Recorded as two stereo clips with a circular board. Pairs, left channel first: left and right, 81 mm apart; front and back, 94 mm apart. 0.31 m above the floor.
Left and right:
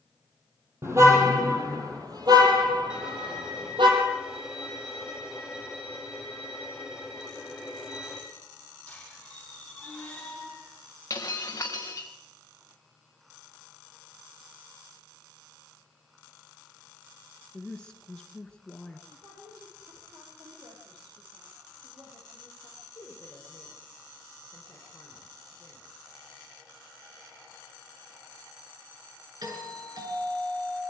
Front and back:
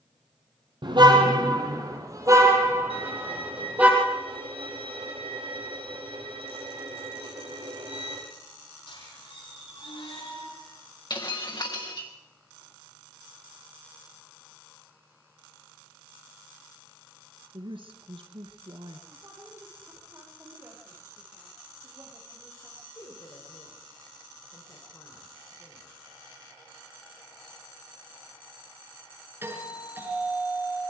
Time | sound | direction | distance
0.8 | a car horn | 145° right | 5.5 m
2.9 | a violin | 170° right | 5 m
8.9 | a squeak | 15° left | 8.5 m
11.1 | breaking glass | 40° left | 3 m
17.5 | a woman speaking | 170° left | 4 m
19.1 | a woman speaking | 115° right | 10 m
22.8 | a woman speaking | 45° left | 4.5 m
29.4 | a doorbell | 115° right | 6.5 m